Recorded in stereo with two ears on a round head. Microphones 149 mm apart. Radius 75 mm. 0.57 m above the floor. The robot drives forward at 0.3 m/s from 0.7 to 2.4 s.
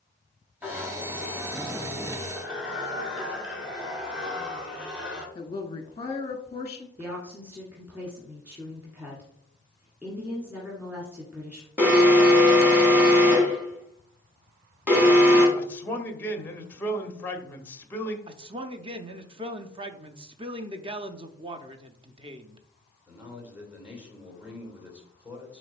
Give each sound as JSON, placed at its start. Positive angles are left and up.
{"t": 0.6, "sound": "a zipper", "side_deg": -5, "distance_m": 1.5}
{"t": 5.3, "sound": "a woman speaking", "side_deg": 20, "distance_m": 0.9}
{"t": 7.0, "sound": "a woman speaking", "side_deg": -10, "distance_m": 1.5}
{"t": 11.8, "sound": "an alarm", "side_deg": -10, "distance_m": 1.8}
{"t": 15.6, "sound": "a man speaking", "side_deg": 10, "distance_m": 1.0}
{"t": 18.3, "sound": "a man speaking", "side_deg": -30, "distance_m": 0.6}
{"t": 23.1, "sound": "a man speaking", "side_deg": -10, "distance_m": 2.0}